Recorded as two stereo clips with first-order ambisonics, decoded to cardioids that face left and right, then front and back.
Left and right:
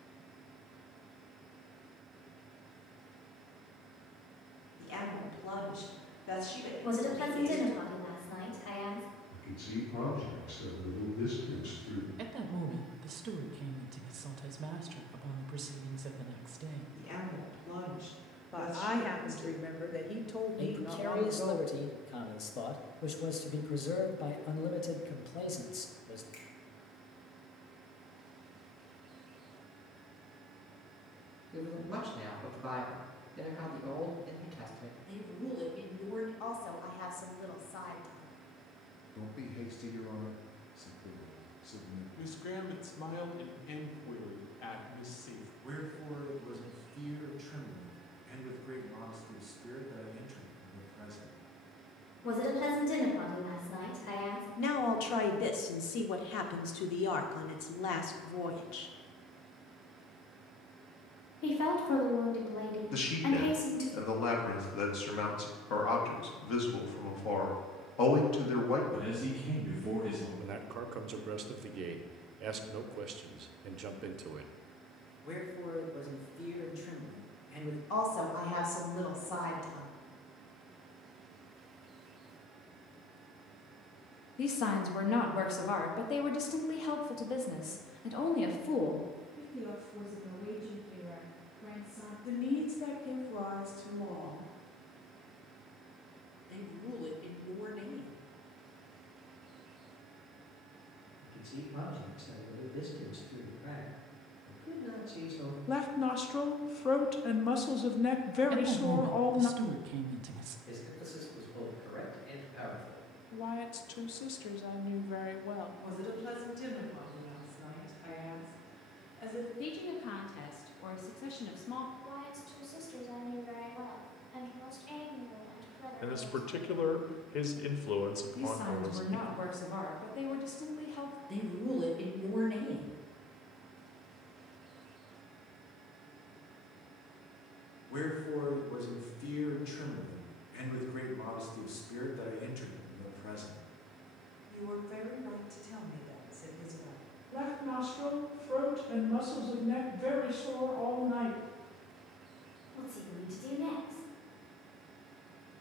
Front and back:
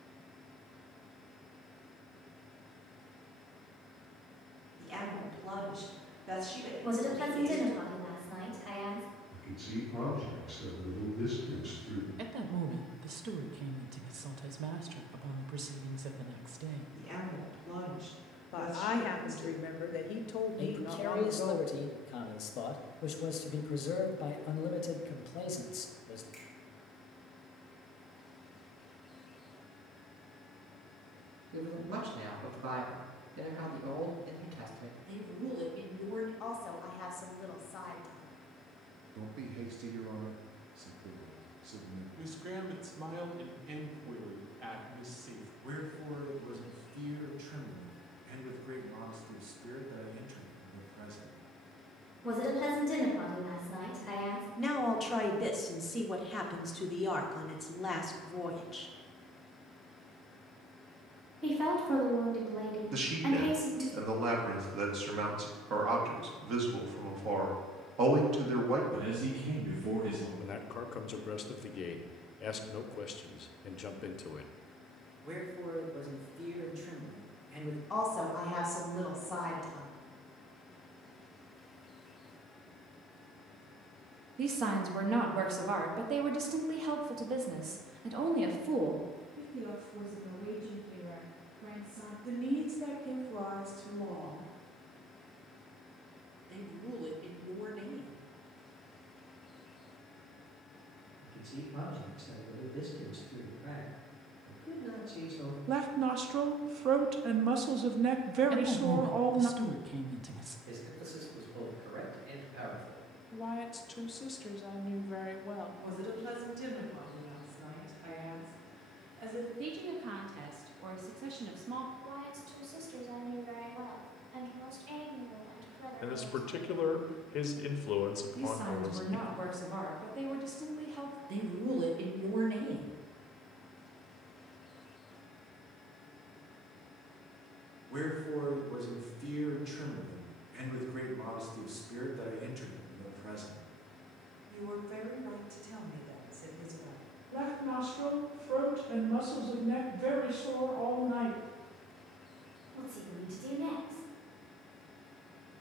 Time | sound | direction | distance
4.8 | a woman speaking | 105° left | 1.8 m
6.8 | a woman speaking | 105° left | 2.5 m
9.3 | a man speaking | 100° left | 2.5 m
12.2 | a woman speaking | 145° right | 0.6 m
16.9 | a woman speaking | 115° left | 2.5 m
18.5 | a woman speaking | 15° left | 0.5 m
20.6 | a man speaking | 40° left | 0.7 m
26.3 | a finger snap | 90° left | 1.7 m
31.5 | a man speaking | 175° right | 2.5 m
35.1 | a man speaking | 175° left | 2.5 m
36.4 | a woman speaking | 55° left | 0.9 m
39.1 | a man speaking | 145° left | 0.6 m
42.2 | a man speaking | 120° left | 1.0 m
45.6 | a man speaking | 170° right | 1.4 m
52.2 | a woman speaking | 85° left | 1.5 m
54.6 | a woman speaking | 80° left | 0.8 m
61.4 | a woman speaking | 110° left | 1.7 m
62.9 | a man speaking | 130° left | 1.1 m
68.9 | a man speaking | 170° right | 2 m
70.4 | a man speaking | 50° right | 0.5 m
75.2 | a man speaking | 125° left | 1.6 m
77.9 | a woman speaking | 85° left | 1.8 m
84.4 | a woman speaking | 130° left | 0.9 m
89.4 | a woman speaking | 175° right | 2 m
92.2 | a woman speaking | 120° left | 1.8 m
96.5 | a man speaking | 130° left | 1.7 m
101.2 | a man speaking | 120° left | 2.5 m
105.7 | a woman speaking | 140° left | 0.6 m
108.5 | a woman speaking | 105° right | 0.5 m
110.7 | a man speaking | 155° left | 2 m
113.3 | a woman speaking | 75° left | 0.6 m
115.8 | a woman speaking | 145° left | 2.5 m
119.6 | a woman speaking | 130° left | 0.5 m
122.0 | a woman speaking | 170° left | 2.5 m
126.0 | a man speaking | 45° left | 0.6 m
128.3 | a woman speaking | 120° left | 1.5 m
131.3 | a man speaking | straight behind | 1.1 m
137.9 | a man speaking | 110° left | 1.4 m
144.5 | a woman speaking | 165° left | 2 m
147.3 | a woman speaking | 175° left | 1.4 m
152.7 | a woman speaking | 160° left | 2 m